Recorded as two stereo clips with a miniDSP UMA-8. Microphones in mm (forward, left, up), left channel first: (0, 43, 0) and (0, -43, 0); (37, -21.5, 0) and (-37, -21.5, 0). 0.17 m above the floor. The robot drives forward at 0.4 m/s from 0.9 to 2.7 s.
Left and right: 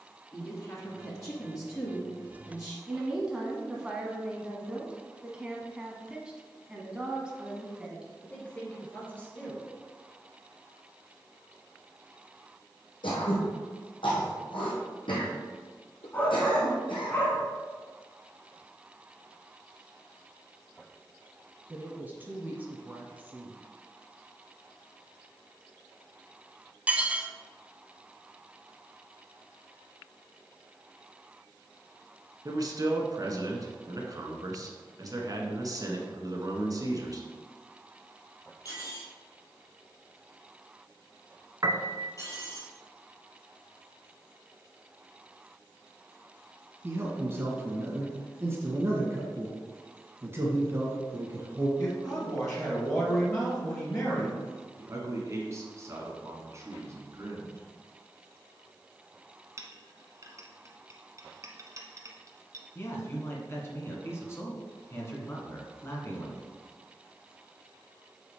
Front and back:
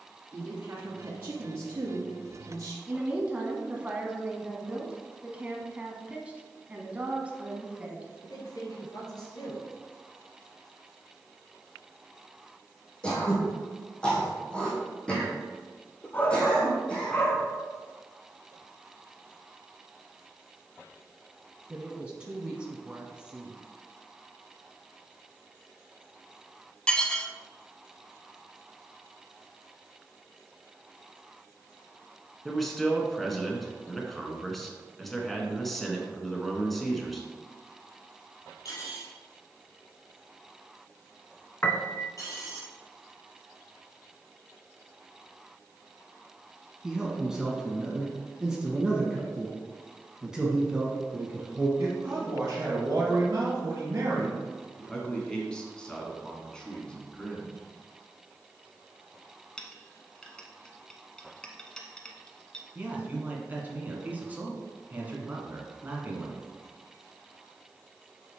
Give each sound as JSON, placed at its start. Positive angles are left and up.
{"t": 0.3, "sound": "a woman speaking", "azimuth_deg": 125, "distance_m": 1.8}
{"t": 2.9, "sound": "a woman speaking", "azimuth_deg": -145, "distance_m": 1.0}
{"t": 8.2, "sound": "a man speaking", "azimuth_deg": 15, "distance_m": 2.5}
{"t": 13.0, "sound": "throat clearing", "azimuth_deg": 75, "distance_m": 2.5}
{"t": 16.1, "sound": "a shout", "azimuth_deg": 40, "distance_m": 1.6}
{"t": 21.7, "sound": "a woman speaking", "azimuth_deg": -125, "distance_m": 1.1}
{"t": 26.9, "sound": "dishes clattering", "azimuth_deg": -55, "distance_m": 0.7}
{"t": 32.5, "sound": "a man speaking", "azimuth_deg": -85, "distance_m": 1.5}
{"t": 38.6, "sound": "cutlery clinking", "azimuth_deg": 40, "distance_m": 3.0}
{"t": 41.6, "sound": "a piano", "azimuth_deg": -60, "distance_m": 0.5}
{"t": 46.8, "sound": "a man speaking", "azimuth_deg": -105, "distance_m": 1.9}
{"t": 51.8, "sound": "a man speaking", "azimuth_deg": 135, "distance_m": 2.5}
{"t": 54.8, "sound": "a man speaking", "azimuth_deg": -70, "distance_m": 1.8}
{"t": 59.6, "sound": "a clink", "azimuth_deg": -75, "distance_m": 1.0}
{"t": 62.8, "sound": "a man speaking", "azimuth_deg": 130, "distance_m": 1.7}